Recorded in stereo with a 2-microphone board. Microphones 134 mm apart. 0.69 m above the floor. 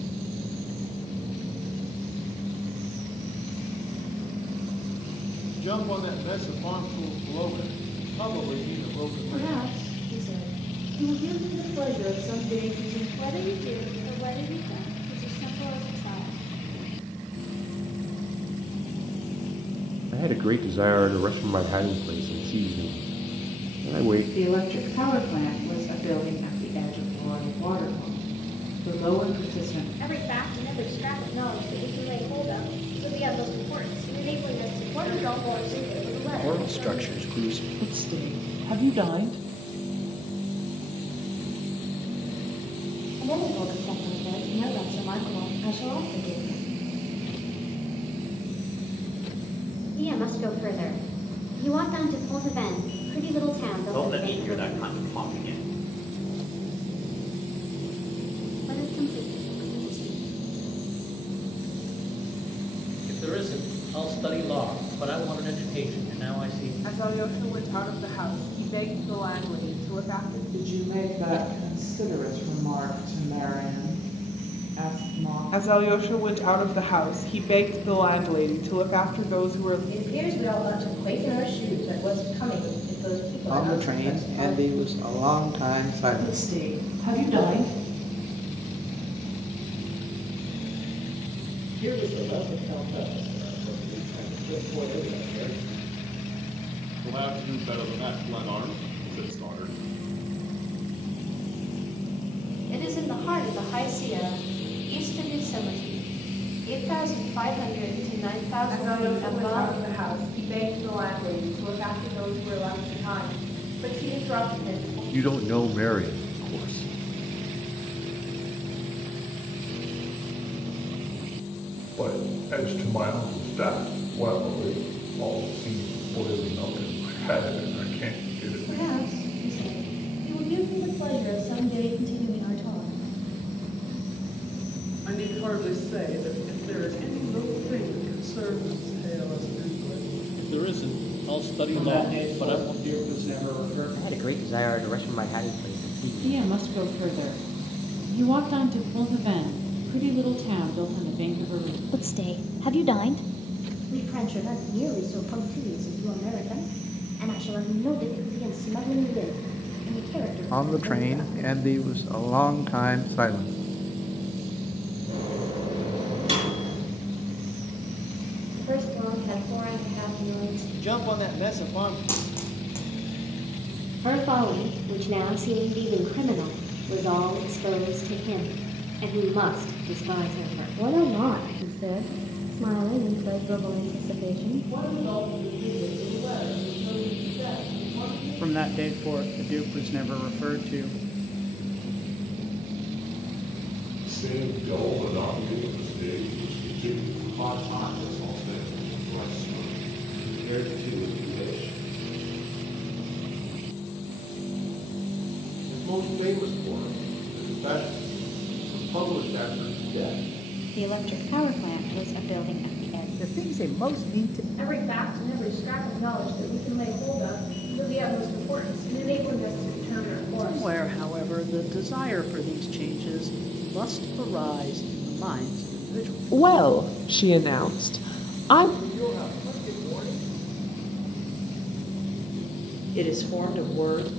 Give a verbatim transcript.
Jump on that mess of farm tools below it. Probably need a rope and Perhaps, he said, it will give me the pleasure of someday teaching. Whether you do or whether you don't is as simple as a trial. I had a great desire to rush from my hiding place and seize him. And I waited. The electric power plant was a building at the edge of Royal Waterfall. The lower participant. Every fact and every scrap of knowledge that we can lay hold of is of the utmost importance in enabling us to what is all more suited with the letter. Oral structures, Cruz. But stay. Have you dined? Another book of second affairs, no less remarkable. I shall also give him. Thea must go further. You walk down to Pont-Aven, pretty little town built on the bank of the river. Don't let me hear that kind of talk again. What is complete? If there isn't, I'll study law, but I want an education, and now I see. As Alyosha went out of the house, he begged the landlady to look after him. Did you make that considerate remark to Marion? Asked Mom. As Alyosha went out of the house, he begged the landlady to look after those who were. It appears we all ought to quicken our shoes at what's coming if those people. On the train, Andy was a long time silent. But stay. Have you dined? Here was the love of Calcutta. We'll have to do better than that, Glenarm, said Stoddard. It is in the heart of the High Sierra, east of Yosemite, eight thousand five hundred to nine thousand feet above. Out of the house, he begged the landlady to look after those who were left behind, but she interrupted him. You don't know Marion, of course. But as to my uncle's death, well, it all seems boiling up in my head, and I can't get it. Perhaps, he said, it will give me the pleasure of someday continuing our talk. I need hardly say that if there is any little thing that can serve Missus Hale as a do-good. If there isn't, I'll study from law, but I won't. Duke was never returned. I had a great desire to rush from my hiding place and see. Thea must go further. You walked on to Pont-Aven, a pretty little town built on the bank of a river. But stay, have you dined? We French are not nearly so punctilious as you Americans, and I shall have no difficulty in smuggling you in, in the character. On the train, Andy was a long time silent. The first launch had four and a half millions. Jump on that mess of farm. Her folly, which now seemed even criminal, was all exposed to him, and he must despise her for it. What a lot, he said, smiling in pleasurable anticipation. One resulted in Judith with a letter in which no news of death was one of his. From that day forth, the Duke was never referred to. The same dull monotony of his days was continued. For five times I saw Stanley before I smoke. You compare the two if you wish. His most famous work, The Confessions, was published after his death. The electric power plant was a building at the edge. The things they most need to. Every fact and every scrap of knowledge that we can lay hold of is of the utmost importance in enabling us to determine our course. Somewhere, however, the desire for these changes must arise in the minds of individuals. Well, she announced, I. You'll have plenty of warning. It is formed of words.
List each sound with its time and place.
5.5 s a man speaking: 45° left (ahead or behind), 1.6 m
9.3 s a woman speaking: 15° right (ahead or behind), 2.5 m
13.2 s a woman speaking: 60° left (ahead or behind), 2 m
20.1 s a man speaking: 30° right (ahead or behind), 0.5 m
24.3 s a woman speaking: 55° left (ahead or behind), 1.8 m
30.0 s a woman speaking: 70° left (ahead or behind), 2.5 m
34.9 s a woman speaking: 10° right (ahead or behind), 3.5 m
36.3 s a man speaking: 5° right (ahead or behind), 1.1 m
37.8 s a woman speaking: 40° right (ahead or behind), 1.1 m
43.2 s a woman speaking: 20° left (ahead or behind), 3.5 m
50.0 s a woman speaking: 15° left (ahead or behind), 3.5 m
53.9 s a man speaking: 15° left (ahead or behind), 2 m
58.7 s a woman speaking: 20° left (ahead or behind), 1.8 m
63.1 s a man speaking: centre (ahead or behind), 3 m
66.8 s a woman speaking: 30° left (ahead or behind), 1.6 m
70.5 s a woman speaking: 65° right (ahead or behind), 2.0 m
75.5 s a woman speaking: 45° left (ahead or behind), 1.1 m
79.9 s a woman speaking: 40° left (ahead or behind), 4.5 m
83.5 s a man speaking: 45° right (ahead or behind), 1.5 m
86.2 s a woman speaking: 65° right (ahead or behind), 5.5 m
91.8 s a man speaking: 70° right (ahead or behind), 7 m
97.0 s a man speaking: 40° right (ahead or behind), 1.8 m
102.7 s a woman speaking: 15° left (ahead or behind), 3 m
108.7 s a woman speaking: 25° right (ahead or behind), 4.5 m
115.1 s a man speaking: 10° left (ahead or behind), 0.8 m
122.0 s a man speaking: 10° left (ahead or behind), 4 m
128.7 s a woman speaking: 60° left (ahead or behind), 5 m
135.1 s a woman speaking: centre (ahead or behind), 4 m
140.4 s a man speaking: 50° left (ahead or behind), 0.9 m
141.7 s a man speaking: 80° right, 6 m
144.0 s a man speaking: 30° left (ahead or behind), 0.6 m
146.2 s a woman speaking: 45° right (ahead or behind), 1.1 m
151.9 s a woman speaking: 45° left (ahead or behind), 0.7 m
153.9 s a woman speaking: centre (ahead or behind), 1.4 m
160.5 s a man speaking: 15° left (ahead or behind), 0.5 m
165.1 s a microwave: 50° right (ahead or behind), 6.5 m
168.5 s a woman speaking: 75° right (ahead or behind), 3 m
170.7 s a man speaking: 55° left (ahead or behind), 1.0 m
172.1 s a dropped coin: 15° left (ahead or behind), 1.8 m
174.0 s a woman speaking: 50° right (ahead or behind), 1.7 m
180.8 s a woman speaking: 30° right (ahead or behind), 1.1 m
184.7 s a woman speaking: 75° right (ahead or behind), 5 m
188.4 s a man speaking: 5° right (ahead or behind), 0.7 m
194.0 s a man speaking: 75° right (ahead or behind), 7.5 m
197.4 s a man speaking: 85° right, 7 m
200.1 s a man speaking: 65° right (ahead or behind), 6 m
205.7 s a man speaking: 50° right (ahead or behind), 3 m
210.7 s a woman speaking: 45° left (ahead or behind), 1.0 m
213.2 s a man speaking: 20° left (ahead or behind), 0.5 m
214.6 s a woman speaking: 50° left (ahead or behind), 4 m
220.4 s a man speaking: 5° right (ahead or behind), 1.0 m
226.3 s a woman speaking: 35° left (ahead or behind), 0.5 m
228.8 s a woman speaking: 30° left (ahead or behind), 2.0 m
232.9 s a woman speaking: 65° left (ahead or behind), 1.5 m